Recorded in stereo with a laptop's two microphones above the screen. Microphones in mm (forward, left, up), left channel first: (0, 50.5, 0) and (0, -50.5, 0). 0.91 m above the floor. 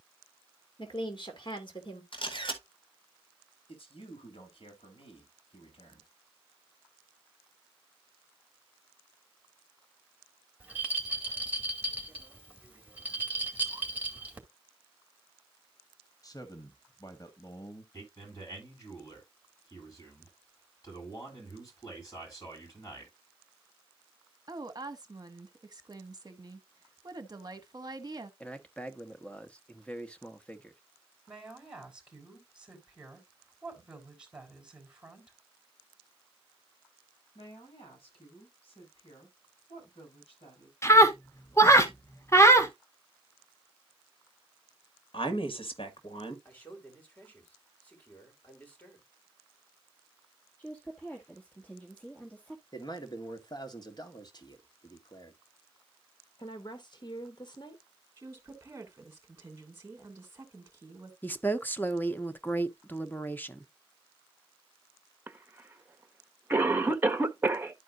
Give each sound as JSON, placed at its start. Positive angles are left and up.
{"t": 0.8, "sound": "a woman speaking", "side_deg": 50, "distance_m": 2.5}
{"t": 2.1, "sound": "a camera shutter", "side_deg": 55, "distance_m": 1.8}
{"t": 3.7, "sound": "a man speaking", "side_deg": 65, "distance_m": 2.5}
{"t": 10.6, "sound": "a rattle", "side_deg": -15, "distance_m": 2.5}
{"t": 16.2, "sound": "a man speaking", "side_deg": 40, "distance_m": 1.0}
{"t": 17.9, "sound": "a man speaking", "side_deg": 35, "distance_m": 6.5}
{"t": 24.5, "sound": "a woman speaking", "side_deg": -40, "distance_m": 1.3}
{"t": 28.4, "sound": "a man speaking", "side_deg": 10, "distance_m": 1.2}
{"t": 31.3, "sound": "a woman speaking", "side_deg": -10, "distance_m": 3.5}
{"t": 37.4, "sound": "a woman speaking", "side_deg": 60, "distance_m": 6.0}
{"t": 40.8, "sound": "a scream", "side_deg": 30, "distance_m": 1.0}
{"t": 45.1, "sound": "a woman speaking", "side_deg": 60, "distance_m": 1.6}
{"t": 46.5, "sound": "a man speaking", "side_deg": 15, "distance_m": 4.0}
{"t": 50.6, "sound": "a woman speaking", "side_deg": 15, "distance_m": 1.5}
{"t": 52.7, "sound": "a man speaking", "side_deg": 40, "distance_m": 1.6}
{"t": 56.4, "sound": "a woman speaking", "side_deg": 50, "distance_m": 0.9}
{"t": 58.2, "sound": "a woman speaking", "side_deg": -25, "distance_m": 3.0}
{"t": 61.2, "sound": "a woman speaking", "side_deg": 20, "distance_m": 0.6}
{"t": 65.3, "sound": "a cough", "side_deg": -20, "distance_m": 1.2}